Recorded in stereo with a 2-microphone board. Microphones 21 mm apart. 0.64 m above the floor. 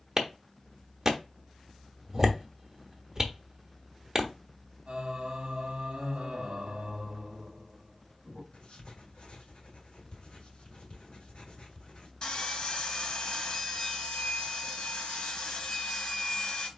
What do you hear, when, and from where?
0.2 s a clap: 30° right (ahead or behind), 1.1 m
4.9 s singing: 65° right (ahead or behind), 1.1 m
8.5 s writing: 65° left (ahead or behind), 2.5 m
12.2 s sawing: 40° left (ahead or behind), 3 m